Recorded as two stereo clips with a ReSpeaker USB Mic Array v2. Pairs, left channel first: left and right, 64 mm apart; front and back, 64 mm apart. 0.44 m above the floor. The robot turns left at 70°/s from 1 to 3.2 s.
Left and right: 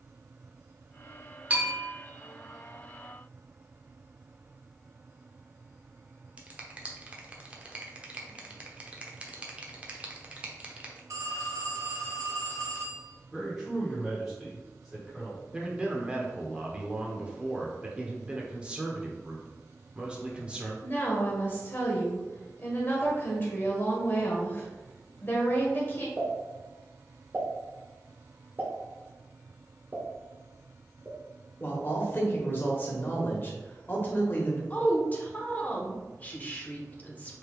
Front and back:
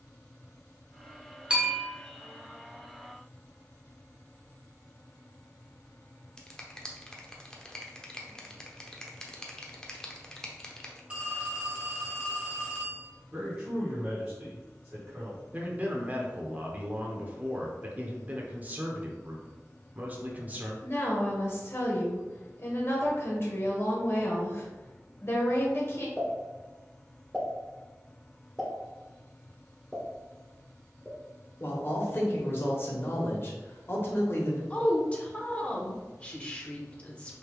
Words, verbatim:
Very true, Your Majesty, said Colonel. There had been a medical lobby long before, but it had been a conservative group, mostly concerned. Now I must tell you, in another country a long way off, there reigned a king. While all thinking results in knowledge, ultimately the... Oh, Tom! She shrieked and sprang.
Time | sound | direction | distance
1.5 | a bell | 120° right | 1.1 m
6.4 | a finger snap | 55° right | 0.7 m
11.1 | a phone ringing | 110° right | 1.1 m
13.3 | a man speaking | 175° right | 1.3 m
15.5 | a man speaking | 145° right | 0.8 m
20.8 | a woman speaking | 40° left | 1.4 m
26.2 | a pop | 80° right | 1.1 m
31.6 | a man speaking | 40° left | 1.2 m
34.7 | a woman speaking | 50° left | 0.9 m